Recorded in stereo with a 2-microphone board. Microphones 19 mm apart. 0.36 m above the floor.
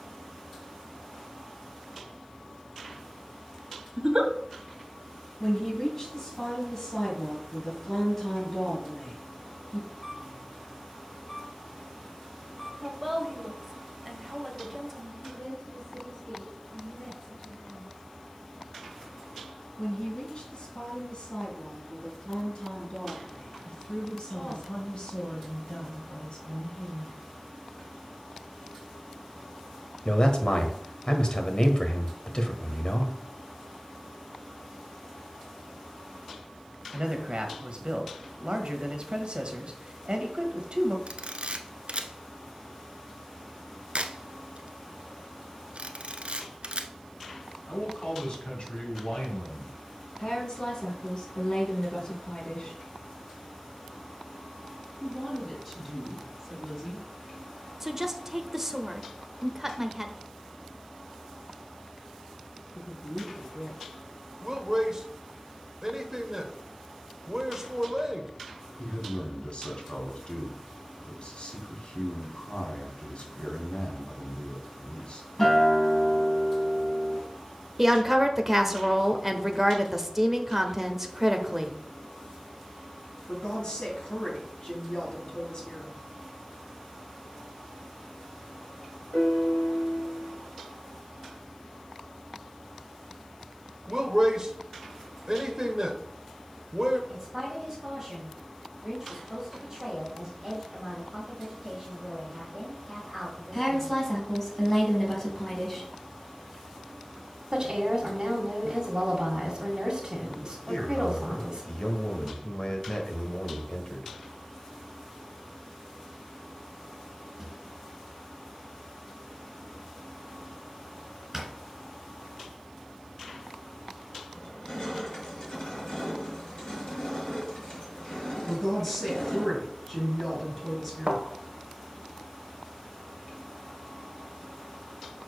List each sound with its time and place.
4.0 s a giggle: 40° right (ahead or behind), 1.5 m
5.4 s a woman speaking: 15° left (ahead or behind), 2.5 m
10.0 s a camera shutter: 10° left (ahead or behind), 3.5 m
12.8 s a woman speaking: centre (ahead or behind), 1.7 m
15.2 s a woman speaking: 50° left (ahead or behind), 3.5 m
19.8 s a woman speaking: 55° left (ahead or behind), 3 m
23.6 s a woman speaking: 55° left (ahead or behind), 1.8 m
30.1 s a man speaking: 45° left (ahead or behind), 1.5 m
36.9 s a man speaking: 50° right (ahead or behind), 1.5 m
41.1 s a camera shutter: 70° right (ahead or behind), 0.8 m
47.7 s a man speaking: 55° left (ahead or behind), 3 m
50.2 s a woman speaking: 40° left (ahead or behind), 3 m
55.0 s a woman speaking: 15° left (ahead or behind), 4.5 m
57.8 s a woman speaking: 15° right (ahead or behind), 0.9 m
62.8 s a woman speaking: 25° left (ahead or behind), 4 m
64.4 s a man speaking: 20° right (ahead or behind), 1.2 m
68.8 s a man speaking: 60° left (ahead or behind), 2.5 m
75.4 s a guitar: 20° left (ahead or behind), 3 m
77.8 s a woman speaking: 10° right (ahead or behind), 0.8 m
83.3 s a woman speaking: 50° left (ahead or behind), 3 m
89.1 s a piano: 60° left (ahead or behind), 2.5 m
93.9 s a man speaking: 25° right (ahead or behind), 1.2 m
97.1 s a woman speaking: 15° right (ahead or behind), 2 m
103.5 s a woman speaking: 15° left (ahead or behind), 3.5 m
107.5 s a woman speaking: 35° right (ahead or behind), 1.8 m
110.7 s a man speaking: 40° left (ahead or behind), 1.5 m
117.4 s a drawer: 15° right (ahead or behind), 3 m
124.3 s crushing: 40° left (ahead or behind), 5 m
128.5 s a woman speaking: 5° left (ahead or behind), 5 m
131.1 s a thud: 85° right, 1.7 m